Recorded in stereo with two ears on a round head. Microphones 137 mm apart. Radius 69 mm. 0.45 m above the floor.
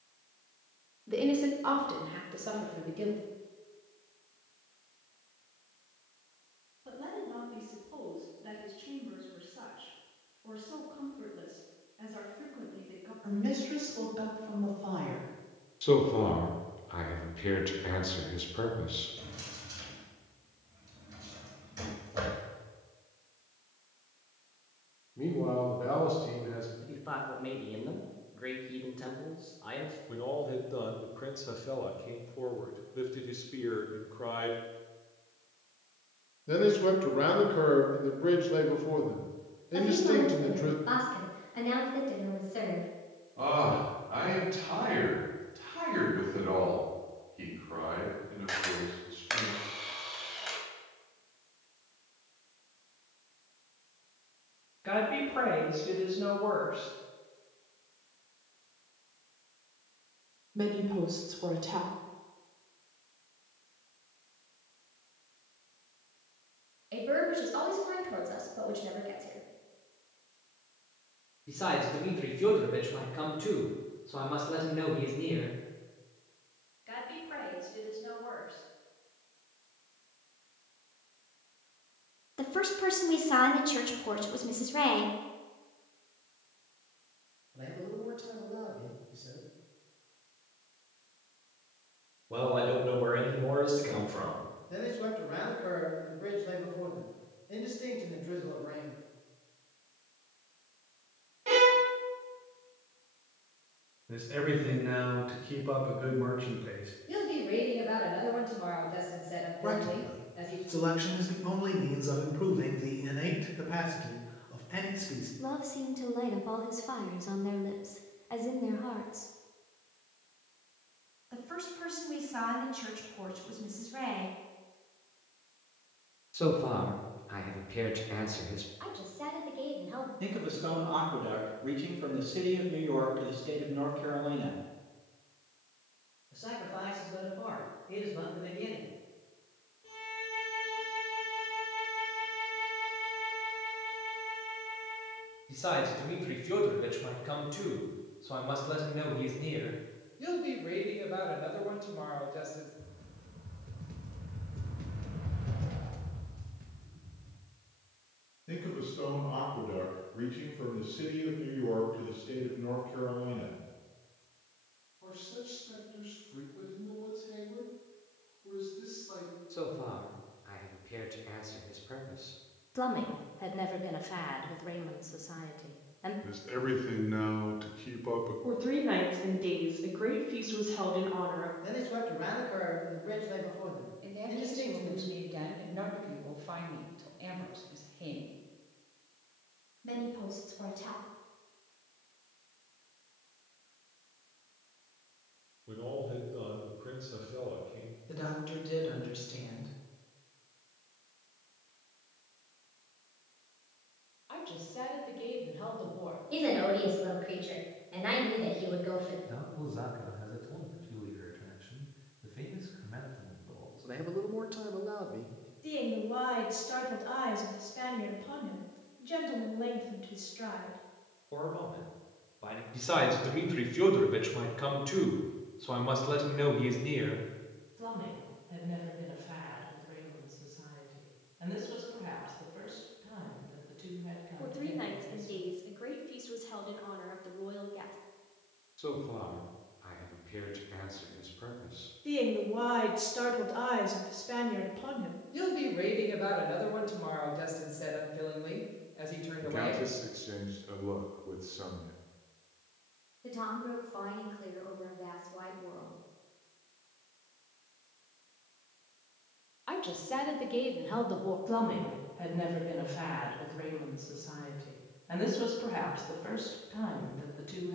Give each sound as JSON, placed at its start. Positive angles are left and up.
{"t": 1.1, "sound": "a woman speaking", "side_deg": 0, "distance_m": 1.1}
{"t": 6.8, "sound": "a woman speaking", "side_deg": -40, "distance_m": 3.0}
{"t": 13.2, "sound": "a woman speaking", "side_deg": -50, "distance_m": 3.0}
{"t": 15.8, "sound": "a man speaking", "side_deg": 40, "distance_m": 1.0}
{"t": 19.2, "sound": "a drawer", "side_deg": -30, "distance_m": 3.0}
{"t": 25.2, "sound": "a man speaking", "side_deg": 20, "distance_m": 1.2}
{"t": 26.8, "sound": "a man speaking", "side_deg": 10, "distance_m": 1.0}
{"t": 30.1, "sound": "a man speaking", "side_deg": 20, "distance_m": 0.9}
{"t": 36.5, "sound": "a man speaking", "side_deg": 50, "distance_m": 1.1}
{"t": 39.7, "sound": "a woman speaking", "side_deg": 60, "distance_m": 3.0}
{"t": 43.4, "sound": "a man speaking", "side_deg": -50, "distance_m": 2.5}
{"t": 48.5, "sound": "a camera shutter", "side_deg": 0, "distance_m": 1.0}
{"t": 54.8, "sound": "a woman speaking", "side_deg": 15, "distance_m": 2.0}
{"t": 60.5, "sound": "a woman speaking", "side_deg": -25, "distance_m": 1.0}
{"t": 66.9, "sound": "a woman speaking", "side_deg": -65, "distance_m": 2.0}
{"t": 71.5, "sound": "a man speaking", "side_deg": 15, "distance_m": 1.3}
{"t": 76.9, "sound": "a woman speaking", "side_deg": 60, "distance_m": 3.0}
{"t": 82.4, "sound": "a woman speaking", "side_deg": 35, "distance_m": 0.9}
{"t": 87.5, "sound": "a man speaking", "side_deg": -50, "distance_m": 3.0}
{"t": 92.3, "sound": "a man speaking", "side_deg": -15, "distance_m": 1.9}
{"t": 94.7, "sound": "a man speaking", "side_deg": 50, "distance_m": 1.9}
{"t": 101.5, "sound": "a violin", "side_deg": -45, "distance_m": 0.5}
{"t": 104.1, "sound": "a man speaking", "side_deg": -10, "distance_m": 1.7}
{"t": 107.1, "sound": "a woman speaking", "side_deg": 40, "distance_m": 2.0}
{"t": 109.6, "sound": "a man speaking", "side_deg": 15, "distance_m": 1.5}
{"t": 115.4, "sound": "a woman speaking", "side_deg": 20, "distance_m": 0.9}
{"t": 121.3, "sound": "a woman speaking", "side_deg": -5, "distance_m": 2.5}
{"t": 126.3, "sound": "a man speaking", "side_deg": 15, "distance_m": 1.2}
{"t": 128.8, "sound": "a woman speaking", "side_deg": -15, "distance_m": 1.7}
{"t": 130.2, "sound": "a man speaking", "side_deg": -45, "distance_m": 2.5}
{"t": 136.3, "sound": "a man speaking", "side_deg": 30, "distance_m": 2.0}
{"t": 139.8, "sound": "a violin", "side_deg": 40, "distance_m": 1.7}
{"t": 145.5, "sound": "a man speaking", "side_deg": 25, "distance_m": 1.7}
{"t": 150.2, "sound": "a woman speaking", "side_deg": 25, "distance_m": 1.8}
{"t": 152.8, "sound": "a rattle", "side_deg": -60, "distance_m": 0.8}
{"t": 158.5, "sound": "a man speaking", "side_deg": 60, "distance_m": 1.9}
{"t": 165.0, "sound": "a man speaking", "side_deg": 40, "distance_m": 3.0}
{"t": 169.5, "sound": "a man speaking", "side_deg": 20, "distance_m": 1.2}
{"t": 172.8, "sound": "a woman speaking", "side_deg": 20, "distance_m": 0.8}
{"t": 176.2, "sound": "a man speaking", "side_deg": 5, "distance_m": 0.9}
{"t": 178.4, "sound": "a woman speaking", "side_deg": -10, "distance_m": 1.1}
{"t": 181.6, "sound": "a man speaking", "side_deg": 45, "distance_m": 2.0}
{"t": 184.0, "sound": "a woman speaking", "side_deg": -30, "distance_m": 1.6}
{"t": 189.8, "sound": "a woman speaking", "side_deg": 70, "distance_m": 2.0}
{"t": 195.7, "sound": "a man speaking", "side_deg": -40, "distance_m": 1.2}
{"t": 198.1, "sound": "a woman speaking", "side_deg": 40, "distance_m": 1.9}
{"t": 204.3, "sound": "a woman speaking", "side_deg": 35, "distance_m": 1.9}
{"t": 206.3, "sound": "a woman speaking", "side_deg": -10, "distance_m": 2.5}
{"t": 209.3, "sound": "a man speaking", "side_deg": -5, "distance_m": 2.5}
{"t": 213.8, "sound": "a man speaking", "side_deg": -10, "distance_m": 0.7}
{"t": 215.6, "sound": "a woman speaking", "side_deg": 65, "distance_m": 2.5}
{"t": 221.3, "sound": "a man speaking", "side_deg": 45, "distance_m": 1.6}
{"t": 222.7, "sound": "a man speaking", "side_deg": 5, "distance_m": 1.5}
{"t": 227.8, "sound": "a woman speaking", "side_deg": -40, "distance_m": 3.0}
{"t": 234.4, "sound": "a woman speaking", "side_deg": 30, "distance_m": 1.1}
{"t": 238.8, "sound": "a man speaking", "side_deg": 25, "distance_m": 1.3}
{"t": 242.1, "sound": "a woman speaking", "side_deg": 5, "distance_m": 1.0}
{"t": 245.3, "sound": "a woman speaking", "side_deg": 30, "distance_m": 1.6}
{"t": 249.4, "sound": "a man speaking", "side_deg": -20, "distance_m": 0.8}
{"t": 253.2, "sound": "a woman speaking", "side_deg": 25, "distance_m": 1.9}
{"t": 259.7, "sound": "a woman speaking", "side_deg": 10, "distance_m": 1.0}
{"t": 261.5, "sound": "a woman speaking", "side_deg": 15, "distance_m": 2.5}